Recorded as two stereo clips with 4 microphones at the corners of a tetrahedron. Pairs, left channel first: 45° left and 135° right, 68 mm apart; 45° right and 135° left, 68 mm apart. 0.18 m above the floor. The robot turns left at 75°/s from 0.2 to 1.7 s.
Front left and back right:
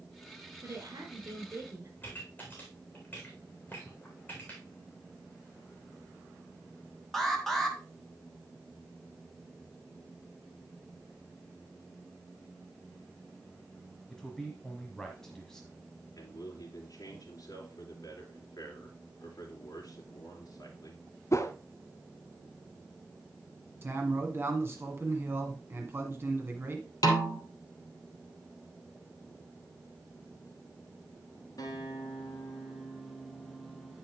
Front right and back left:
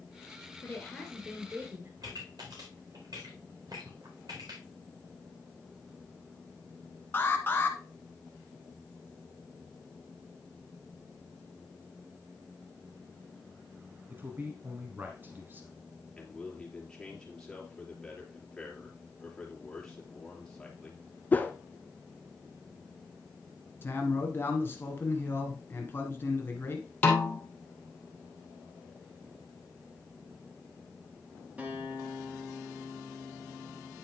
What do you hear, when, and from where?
0.6 s a woman speaking: 100° right, 2.5 m; by 1.9 s straight behind, 2.5 m
2.0 s a pop: 110° left, 3.5 m
7.1 s an alarm: 35° right, 1.5 m
14.1 s a man speaking: 115° left, 1.1 m
16.2 s a man speaking: 35° left, 3 m
21.3 s a whoosh: 15° left, 0.7 m
23.8 s a man speaking: 95° right, 1.9 m
27.0 s a snare drum: 20° left, 2.5 m
31.6 s a guitar: 65° left, 2.5 m